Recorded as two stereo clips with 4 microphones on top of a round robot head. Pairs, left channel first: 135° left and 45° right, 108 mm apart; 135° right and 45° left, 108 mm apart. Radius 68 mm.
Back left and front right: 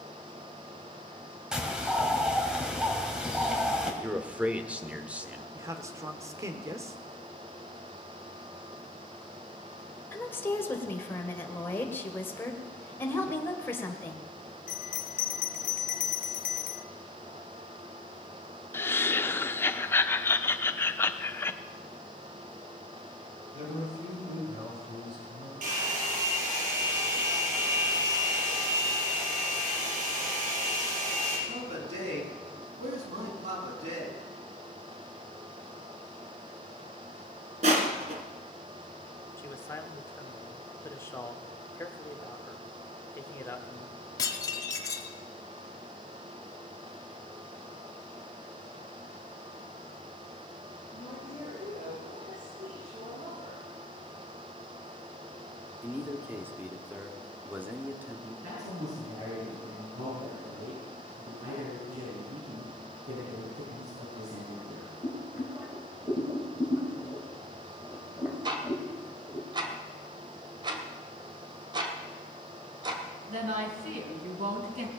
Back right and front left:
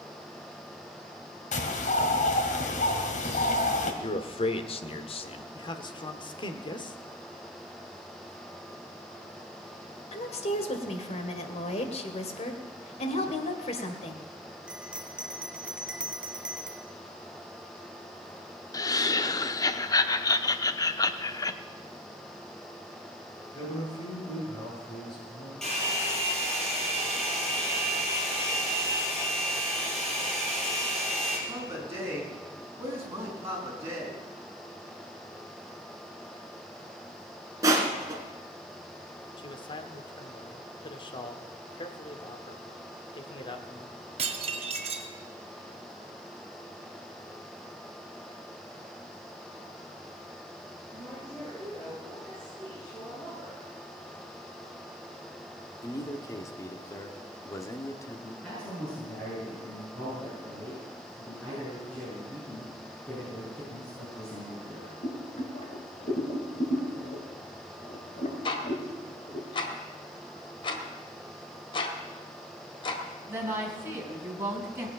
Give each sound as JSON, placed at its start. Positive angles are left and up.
{"t": 1.5, "sound": "a bird", "azimuth_deg": -125, "distance_m": 1.9}
{"t": 4.0, "sound": "a man speaking", "azimuth_deg": -120, "distance_m": 1.2}
{"t": 5.5, "sound": "a man speaking", "azimuth_deg": -100, "distance_m": 1.2}
{"t": 10.1, "sound": "a woman speaking", "azimuth_deg": -155, "distance_m": 1.8}
{"t": 14.7, "sound": "a bell", "azimuth_deg": 125, "distance_m": 0.6}
{"t": 18.7, "sound": "laughter", "azimuth_deg": -165, "distance_m": 0.9}
{"t": 23.5, "sound": "a man speaking", "azimuth_deg": -70, "distance_m": 7.0}
{"t": 25.6, "sound": "a hair dryer", "azimuth_deg": -50, "distance_m": 5.0}
{"t": 31.5, "sound": "a man speaking", "azimuth_deg": -20, "distance_m": 4.5}
{"t": 37.6, "sound": "crushing", "azimuth_deg": -15, "distance_m": 2.0}
{"t": 39.4, "sound": "a man speaking", "azimuth_deg": -160, "distance_m": 1.4}
{"t": 44.2, "sound": "dishes clattering", "azimuth_deg": 80, "distance_m": 1.8}
{"t": 50.9, "sound": "a woman speaking", "azimuth_deg": -40, "distance_m": 8.5}
{"t": 55.8, "sound": "a man speaking", "azimuth_deg": -105, "distance_m": 1.5}
{"t": 58.4, "sound": "a man speaking", "azimuth_deg": -55, "distance_m": 7.0}
{"t": 65.0, "sound": "boiling", "azimuth_deg": -115, "distance_m": 3.0}
{"t": 68.5, "sound": "ticking", "azimuth_deg": -90, "distance_m": 1.6}
{"t": 73.3, "sound": "a woman speaking", "azimuth_deg": -25, "distance_m": 3.5}